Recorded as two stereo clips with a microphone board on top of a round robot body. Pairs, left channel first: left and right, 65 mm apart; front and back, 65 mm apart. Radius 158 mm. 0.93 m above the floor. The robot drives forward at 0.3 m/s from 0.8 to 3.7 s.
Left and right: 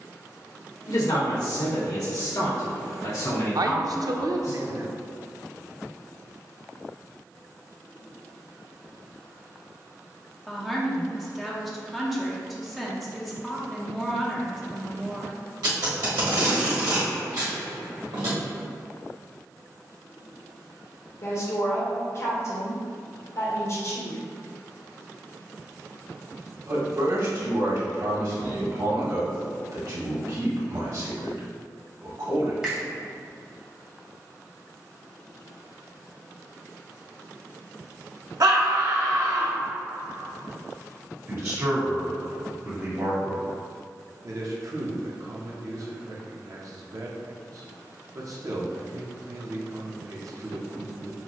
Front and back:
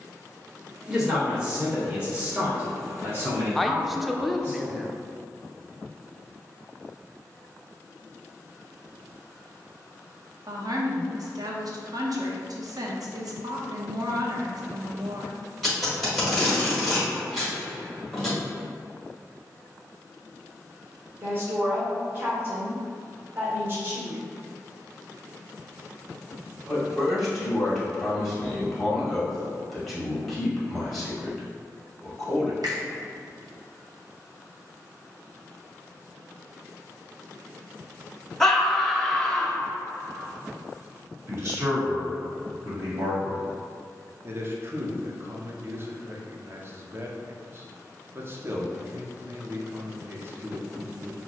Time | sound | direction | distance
0.9 | a man speaking | 100° left | 1.6 m
3.5 | a woman speaking | 85° right | 0.5 m
10.5 | a woman speaking | straight behind | 0.9 m
15.6 | tape being pulled | 85° right | 1.4 m
21.2 | a woman speaking | 125° left | 1.5 m
26.7 | a man speaking | 90° right | 1.8 m
32.6 | a finger snap | 170° right | 1.4 m
38.4 | a scream | 85° right | 1.1 m
41.3 | a man speaking | 135° right | 1.8 m
44.2 | a man speaking | 125° right | 0.8 m